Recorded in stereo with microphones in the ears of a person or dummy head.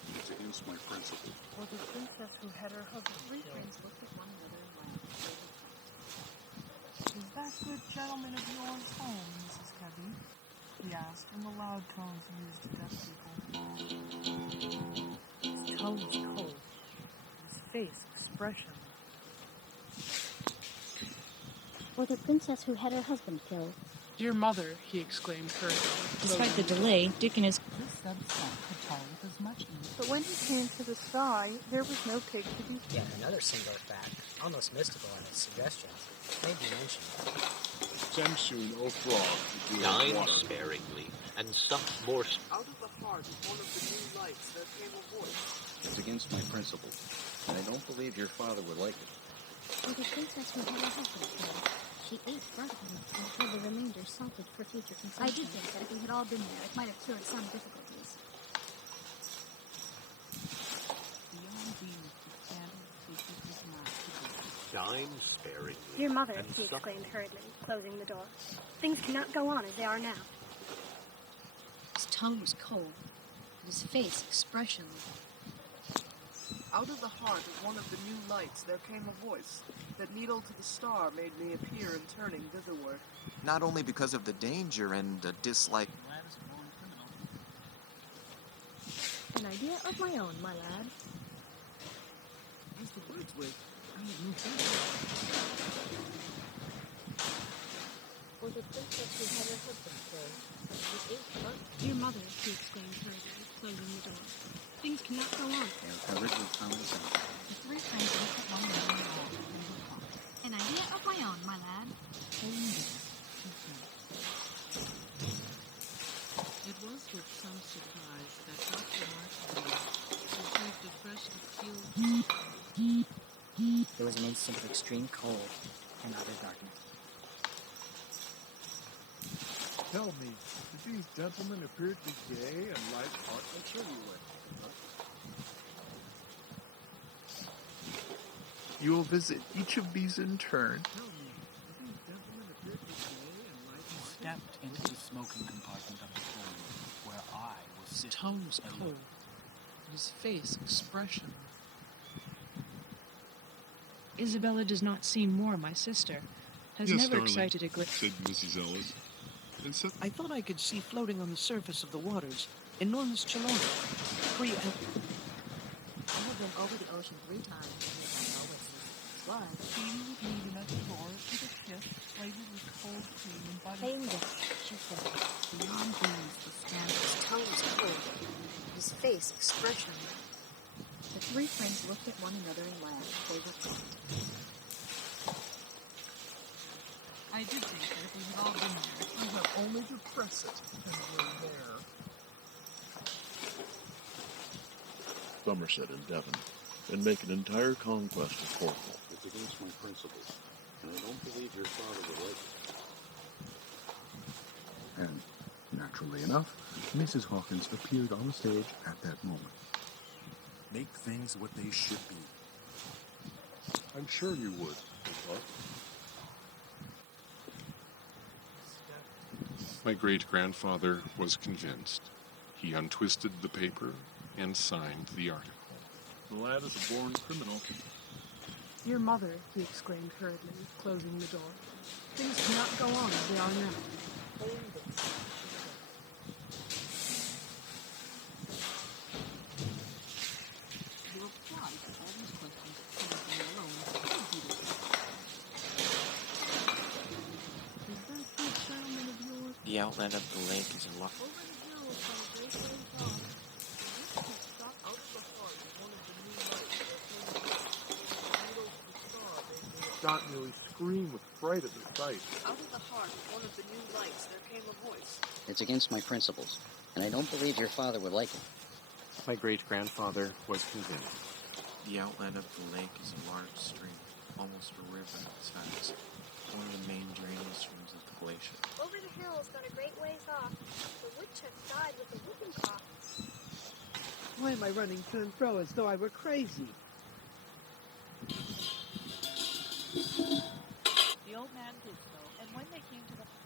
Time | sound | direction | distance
0.1 | a man speaking | 70° left (ahead or behind) | ?
1.6 | a woman speaking | 10° left (ahead or behind) | ?
3.1 | a woman speaking | 70° right (ahead or behind) | ?
7.1 | a woman speaking | 15° right (ahead or behind) | ?
13.5 | a guitar | 30° right (ahead or behind) | ?
15.5 | a woman speaking | 10° left (ahead or behind) | ?
22.0 | a woman speaking | 25° left (ahead or behind) | ?
24.2 | a woman speaking | 5° left (ahead or behind) | ?
26.2 | a woman speaking | 35° right (ahead or behind) | ?
27.7 | a woman speaking | 25° left (ahead or behind) | ?
30.0 | a woman speaking | 20° right (ahead or behind) | ?
32.9 | a man speaking | 70° left (ahead or behind) | ?
38.1 | a man speaking | 35° left (ahead or behind) | ?
39.7 | a man speaking | 5° right (ahead or behind) | ?
42.5 | a woman speaking | 45° left (ahead or behind) | ?
45.8 | a man speaking | 55° right (ahead or behind) | ?
49.9 | a woman speaking | 60° left (ahead or behind) | ?
55.2 | a woman speaking | 70° left (ahead or behind) | ?
61.3 | a woman speaking | 55° left (ahead or behind) | ?
64.7 | a man speaking | 15° right (ahead or behind) | ?
66.0 | a woman speaking | 10° right (ahead or behind) | ?
72.0 | a woman speaking | 70° right (ahead or behind) | ?
76.7 | a woman speaking | 55° right (ahead or behind) | ?
83.4 | a man speaking | 80° left | ?
86.0 | a man speaking | 80° left | ?
89.3 | a woman speaking | 45° left (ahead or behind) | ?
92.8 | a man speaking | 50° left (ahead or behind) | ?
98.4 | a woman speaking | 35° left (ahead or behind) | ?
101.8 | a woman speaking | 40° left (ahead or behind) | ?
105.8 | a man speaking | 60° left (ahead or behind) | ?
107.5 | a woman speaking | 70° left (ahead or behind) | ?
110.4 | a woman speaking | 75° right (ahead or behind) | ?
112.4 | a woman speaking | 55° right (ahead or behind) | ?
116.6 | a woman speaking | centre (ahead or behind) | ?
122.0 | a phone buzzing | 30° right (ahead or behind) | ?
124.0 | a man speaking | 60° right (ahead or behind) | ?
129.9 | a man speaking | 55° left (ahead or behind) | ?
133.5 | a man speaking | 75° right (ahead or behind) | ?
138.8 | a man speaking | 45° left (ahead or behind) | ?
140.9 | a man speaking | 60° right (ahead or behind) | ?
143.9 | a man speaking | centre (ahead or behind) | ?
147.9 | a woman speaking | 70° right (ahead or behind) | ?
154.2 | a woman speaking | 45° right (ahead or behind) | ?
156.8 | a man speaking | 45° right (ahead or behind) | ?
160.0 | a man speaking | centre (ahead or behind) | ?
164.8 | a crack | 65° left (ahead or behind) | ?
166.1 | a woman speaking | 75° right (ahead or behind) | ?
169.7 | a woman speaking | 10° right (ahead or behind) | ?
173.8 | a woman speaking | 5° right (ahead or behind) | ?
175.5 | a woman speaking | 60° left (ahead or behind) | ?
177.0 | a woman speaking | 55° left (ahead or behind) | ?
181.1 | a woman speaking | 65° right (ahead or behind) | ?
187.3 | a woman speaking | 60° right (ahead or behind) | ?
189.2 | a woman speaking | 70° right (ahead or behind) | ?
195.5 | a man speaking | 45° right (ahead or behind) | ?
199.1 | a man speaking | 35° right (ahead or behind) | ?
205.0 | a man speaking | 80° left | ?
210.7 | a man speaking | 60° left (ahead or behind) | ?
213.9 | a man speaking | 20° left (ahead or behind) | ?
218.5 | a man speaking | 75° right (ahead or behind) | ?
219.8 | a man speaking | 65° left (ahead or behind) | ?
226.3 | a man speaking | 60° right (ahead or behind) | ?
228.8 | a woman speaking | 75° left (ahead or behind) | ?
234.4 | a woman speaking | 30° right (ahead or behind) | ?
241.1 | a man speaking | 60° left (ahead or behind) | ?
247.9 | a woman speaking | 10° right (ahead or behind) | ?
249.6 | a man speaking | 35° left (ahead or behind) | ?
251.2 | a woman speaking | 75° right (ahead or behind) | ?
254.8 | a woman speaking | 65° right (ahead or behind) | ?
260.0 | a man speaking | 10° right (ahead or behind) | ?
262.4 | a woman speaking | 60° left (ahead or behind) | ?
265.5 | a man speaking | 25° left (ahead or behind) | ?
269.3 | a man speaking | 15° left (ahead or behind) | ?
271.8 | a man speaking | 75° right (ahead or behind) | ?
278.8 | a woman speaking | 45° left (ahead or behind) | ?
284.4 | a man speaking | 50° left (ahead or behind) | ?
288.3 | dishes clattering | 35° left (ahead or behind) | ?
291.2 | a woman speaking | 5° left (ahead or behind) | ?